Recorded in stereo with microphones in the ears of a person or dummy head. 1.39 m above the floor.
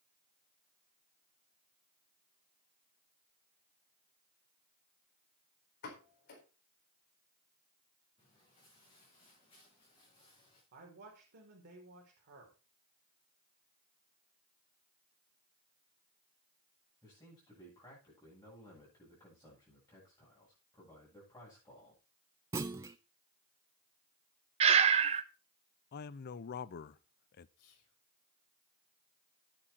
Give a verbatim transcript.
I watched them and they watched her. There seems to be practically no limit to the consumption of textiles, provided their price fall. I am no robber, et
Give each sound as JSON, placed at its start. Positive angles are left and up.
{"t": 5.8, "sound": "a pop", "side_deg": 50, "distance_m": 4.5}
{"t": 8.2, "sound": "footsteps", "side_deg": 20, "distance_m": 8.0}
{"t": 10.7, "sound": "a man speaking", "side_deg": -50, "distance_m": 4.5}
{"t": 17.0, "sound": "a man speaking", "side_deg": 15, "distance_m": 8.5}
{"t": 22.5, "sound": "a clunk", "side_deg": -15, "distance_m": 0.6}
{"t": 24.6, "sound": "breathing", "side_deg": -30, "distance_m": 0.7}
{"t": 25.9, "sound": "a man speaking", "side_deg": 45, "distance_m": 0.6}
{"t": 27.6, "sound": "whispering", "side_deg": 85, "distance_m": 3.5}